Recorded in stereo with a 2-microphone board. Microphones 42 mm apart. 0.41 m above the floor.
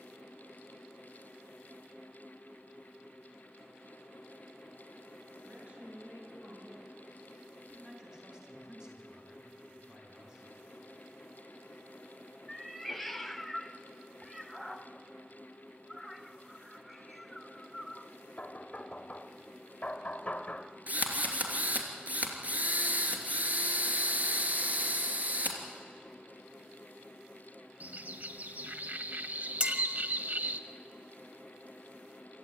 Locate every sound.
5.4 s a woman speaking: 30° right (ahead or behind), 7.5 m; by 7.0 s 40° right (ahead or behind), 8.5 m
7.7 s a man speaking: 15° right (ahead or behind), 3.5 m
12.5 s a cat meowing: 5° left (ahead or behind), 0.5 m
18.4 s knocking: 30° left (ahead or behind), 1.0 m
20.9 s a drill: 40° right (ahead or behind), 3 m
27.8 s a bird: 45° right (ahead or behind), 0.9 m
29.6 s a clink: 25° right (ahead or behind), 1.3 m